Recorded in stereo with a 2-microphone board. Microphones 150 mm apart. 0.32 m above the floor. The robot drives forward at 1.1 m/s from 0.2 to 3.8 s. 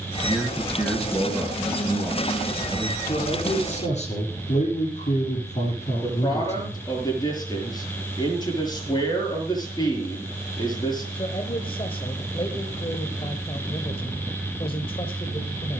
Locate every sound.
0.2 s a man speaking: centre (ahead or behind), 3.5 m
3.0 s a man speaking: 50° left (ahead or behind), 8 m; by 6.8 s 45° left (ahead or behind), 8.5 m
6.0 s a man speaking: 25° left (ahead or behind), 7.5 m
11.1 s a man speaking: 35° left (ahead or behind), 1.6 m